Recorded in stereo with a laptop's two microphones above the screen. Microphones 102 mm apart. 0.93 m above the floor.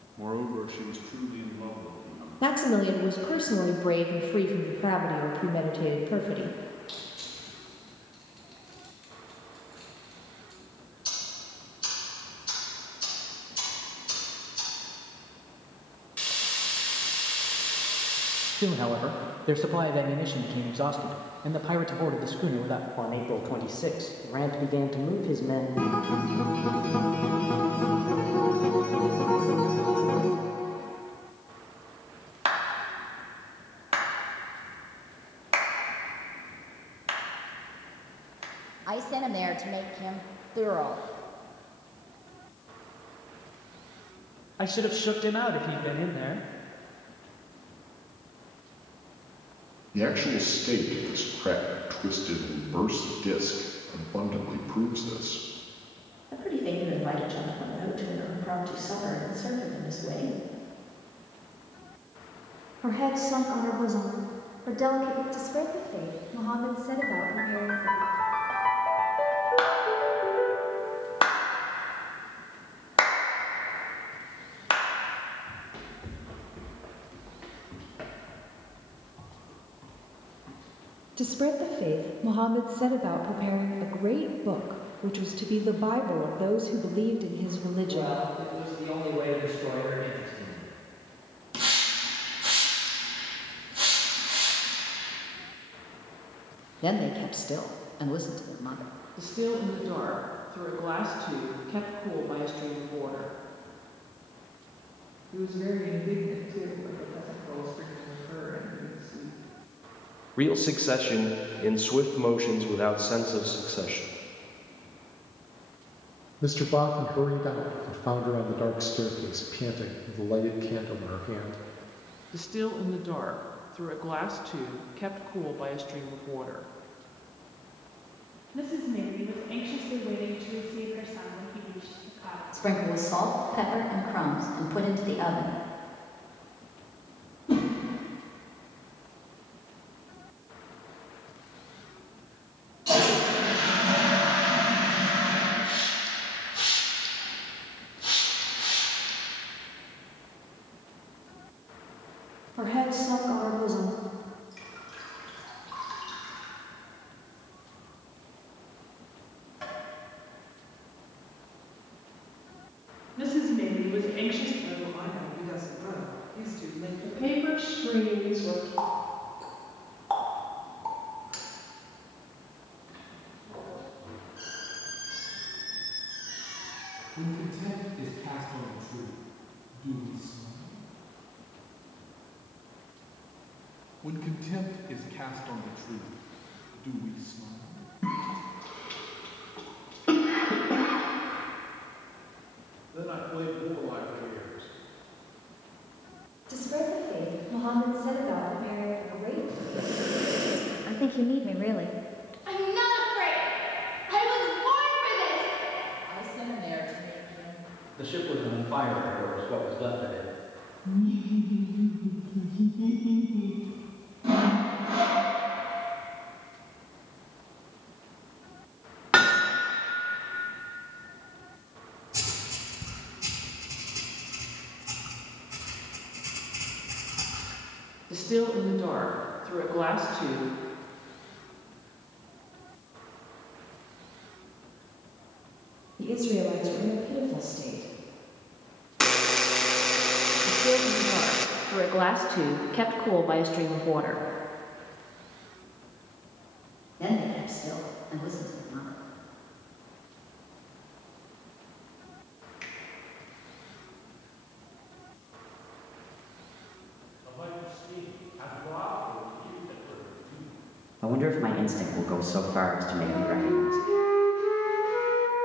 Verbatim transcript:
Moreover, she was truly in love with him. Maximilian was personally brave and free from depravity or premeditated perfidy. Soon, however, their supply of ammunition became exhausted, and the pirates boarded the schooner without... On April twenty-sixth, Grant began to move his men... I sent him there to make him thorough. I should have shook him out if he'd been in there. The actual state of this cracked, twisted, and burst disc abundantly proves this. A pretty thing to invite a gentleman out to an impromptu supper and serve him in this way. Her head sunk on her bosom, but delicate to spread the faith, Mohammed set about preparing for it. To spread the faith, Muhammad set about preparing a great book, which was to be the Bible of those who believed in his religion. Well, it was the only way to destroy her interest in it. Then they kept still and listened to their mother. Still in the dark, through a glass tube, kept cool by a stream of water. He was very indignant, too, when the peasant girls drinking with her and doing sleep. Real succession in swift motions without sense of succession. Mister Boffin hurried out and found her on the dark staircase, panting, with a lighted candle in her hand. Still in the dark, through a glass tube, kept cool by a stream of water. Missus Migby was anxiously waiting to receive her son when he reached the cottage. Sprinkle with salt, pepper, and crumbs, and put into the oven. Her head sunk on her bosom. Missus Migby was anxious to know I know he doesn't know. He's too late. The paper screens were... When contempt is cast on the tree, do we smile? When contempt is cast on the tree, do we smile? Then I played warlike airs. To spread the faith, Muhammad set about preparing a great feast. I think you need me, really. I'm not afraid. I was born for this. I sent him there to make him. The ship was on fire, of course, what was left of it. Still in the dark, through a glass tube. The Israelites were in a pitiful state. Still in the dark, through a glass tube, kept cool by a stream of water. Then they kept still and listened to their mother. I wonder if my instinct will go so far as to make me recognize it.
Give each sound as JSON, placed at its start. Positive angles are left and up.
{"t": 0.2, "sound": "a man speaking", "side_deg": -45, "distance_m": 0.5}
{"t": 2.4, "sound": "a woman speaking", "side_deg": 55, "distance_m": 0.8}
{"t": 6.9, "sound": "crushing", "side_deg": -5, "distance_m": 3.5}
{"t": 11.1, "sound": "ticking", "side_deg": 55, "distance_m": 3.5}
{"t": 16.2, "sound": "frying", "side_deg": 15, "distance_m": 0.9}
{"t": 18.6, "sound": "a man speaking", "side_deg": -45, "distance_m": 0.6}
{"t": 23.0, "sound": "a man speaking", "side_deg": 40, "distance_m": 0.7}
{"t": 25.8, "sound": "a guitar", "side_deg": 15, "distance_m": 0.7}
{"t": 32.5, "sound": "a clap", "side_deg": -85, "distance_m": 1.0}
{"t": 38.9, "sound": "a woman speaking", "side_deg": -35, "distance_m": 0.5}
{"t": 44.6, "sound": "a man speaking", "side_deg": 40, "distance_m": 0.7}
{"t": 49.9, "sound": "a man speaking", "side_deg": -25, "distance_m": 1.5}
{"t": 56.3, "sound": "a woman speaking", "side_deg": 10, "distance_m": 3.0}
{"t": 62.8, "sound": "a woman speaking", "side_deg": -35, "distance_m": 1.1}
{"t": 65.3, "sound": "a woman speaking", "side_deg": 30, "distance_m": 1.4}
{"t": 67.0, "sound": "a piano", "side_deg": 5, "distance_m": 0.9}
{"t": 69.6, "sound": "a clap", "side_deg": 60, "distance_m": 1.1}
{"t": 75.5, "sound": "running footsteps", "side_deg": -30, "distance_m": 3.0}
{"t": 81.2, "sound": "a woman speaking", "side_deg": -60, "distance_m": 0.8}
{"t": 87.8, "sound": "a man speaking", "side_deg": -75, "distance_m": 1.6}
{"t": 91.5, "sound": "a hiss", "side_deg": -60, "distance_m": 1.6}
{"t": 96.8, "sound": "a woman speaking", "side_deg": 55, "distance_m": 0.6}
{"t": 99.2, "sound": "a woman speaking", "side_deg": -45, "distance_m": 1.1}
{"t": 105.3, "sound": "a woman speaking", "side_deg": -20, "distance_m": 1.7}
{"t": 110.4, "sound": "a man speaking", "side_deg": 15, "distance_m": 0.6}
{"t": 116.4, "sound": "a man speaking", "side_deg": 35, "distance_m": 0.5}
{"t": 122.3, "sound": "a woman speaking", "side_deg": -5, "distance_m": 0.7}
{"t": 128.5, "sound": "a woman speaking", "side_deg": -15, "distance_m": 1.5}
{"t": 132.5, "sound": "a woman speaking", "side_deg": 25, "distance_m": 1.9}
{"t": 137.5, "sound": "a whoosh", "side_deg": 60, "distance_m": 2.0}
{"t": 142.9, "sound": "a toilet flushing", "side_deg": -45, "distance_m": 3.0}
{"t": 145.6, "sound": "a hiss", "side_deg": 55, "distance_m": 1.3}
{"t": 152.6, "sound": "a woman speaking", "side_deg": -60, "distance_m": 1.6}
{"t": 154.5, "sound": "dripping", "side_deg": 0, "distance_m": 3.5}
{"t": 159.6, "sound": "tapping", "side_deg": 0, "distance_m": 3.0}
{"t": 163.2, "sound": "a woman speaking", "side_deg": 0, "distance_m": 3.0}
{"t": 164.6, "sound": "a woman speaking", "side_deg": -5, "distance_m": 3.0}
{"t": 167.0, "sound": "a woman speaking", "side_deg": 20, "distance_m": 2.0}
{"t": 168.8, "sound": "a running tap", "side_deg": -20, "distance_m": 1.9}
{"t": 172.9, "sound": "a squeak", "side_deg": -25, "distance_m": 3.0}
{"t": 177.2, "sound": "a man speaking", "side_deg": -80, "distance_m": 3.0}
{"t": 184.0, "sound": "a man speaking", "side_deg": 15, "distance_m": 0.9}
{"t": 188.0, "sound": "a cough", "side_deg": 15, "distance_m": 1.1}
{"t": 192.9, "sound": "a man speaking", "side_deg": -35, "distance_m": 2.0}
{"t": 196.5, "sound": "a woman speaking", "side_deg": -80, "distance_m": 2.5}
{"t": 199.5, "sound": "breathing", "side_deg": -40, "distance_m": 0.7}
{"t": 200.9, "sound": "a woman speaking", "side_deg": 20, "distance_m": 0.9}
{"t": 202.5, "sound": "a shout", "side_deg": -15, "distance_m": 1.7}
{"t": 206.1, "sound": "a woman speaking", "side_deg": -50, "distance_m": 2.5}
{"t": 208.0, "sound": "a man speaking", "side_deg": -15, "distance_m": 3.5}
{"t": 210.8, "sound": "laughter", "side_deg": 60, "distance_m": 1.0}
{"t": 214.2, "sound": "sawing", "side_deg": -65, "distance_m": 2.0}
{"t": 219.1, "sound": "hammering", "side_deg": -15, "distance_m": 1.7}
{"t": 222.1, "sound": "writing", "side_deg": -35, "distance_m": 1.1}
{"t": 228.1, "sound": "a woman speaking", "side_deg": -10, "distance_m": 1.4}
{"t": 236.0, "sound": "a woman speaking", "side_deg": -35, "distance_m": 1.0}
{"t": 239.0, "sound": "a buzzer", "side_deg": 5, "distance_m": 0.5}
{"t": 240.5, "sound": "a woman speaking", "side_deg": 15, "distance_m": 1.0}
{"t": 247.0, "sound": "a woman speaking", "side_deg": 25, "distance_m": 2.5}
{"t": 252.6, "sound": "a finger snap", "side_deg": -10, "distance_m": 2.0}
{"t": 257.2, "sound": "a man speaking", "side_deg": 35, "distance_m": 3.0}
{"t": 261.0, "sound": "a man speaking", "side_deg": -25, "distance_m": 0.9}
{"t": 263.0, "sound": "a flute", "side_deg": 20, "distance_m": 0.9}